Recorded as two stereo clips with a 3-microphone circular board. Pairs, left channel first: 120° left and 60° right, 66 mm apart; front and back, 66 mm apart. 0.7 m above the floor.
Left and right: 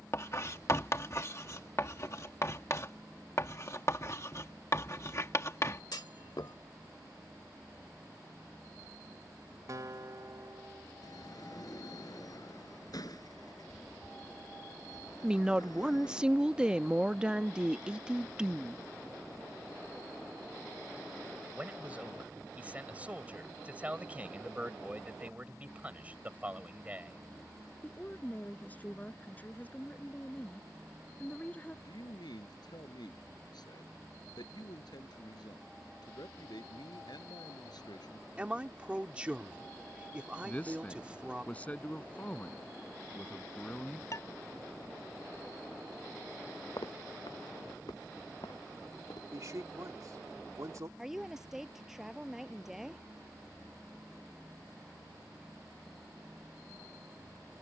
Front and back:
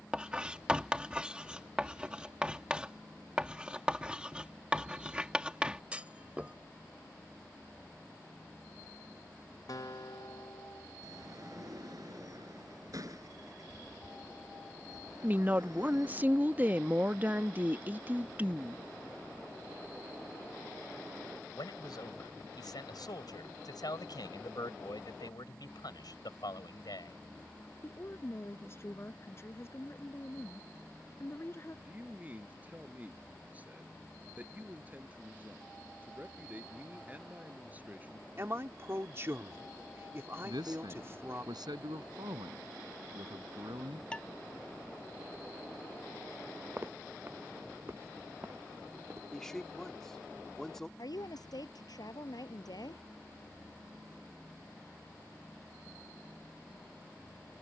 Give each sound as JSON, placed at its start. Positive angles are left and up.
{"t": 0.1, "sound": "writing", "azimuth_deg": 110}
{"t": 5.9, "sound": "a clunk", "azimuth_deg": 110}
{"t": 9.7, "sound": "a guitar", "azimuth_deg": -25}
{"t": 11.0, "sound": "a sliding door", "azimuth_deg": 145}
{"t": 15.2, "sound": "a woman speaking", "azimuth_deg": -130}
{"t": 21.6, "sound": "a man speaking", "azimuth_deg": 10}
{"t": 27.8, "sound": "a woman speaking", "azimuth_deg": 55}
{"t": 31.9, "sound": "a man speaking", "azimuth_deg": 115}
{"t": 38.4, "sound": "a man speaking", "azimuth_deg": -130}
{"t": 40.4, "sound": "a man speaking", "azimuth_deg": -170}
{"t": 44.1, "sound": "dishes clattering", "azimuth_deg": 75}
{"t": 46.8, "sound": "footsteps", "azimuth_deg": 120}
{"t": 49.3, "sound": "a man speaking", "azimuth_deg": -80}
{"t": 51.0, "sound": "a woman speaking", "azimuth_deg": 25}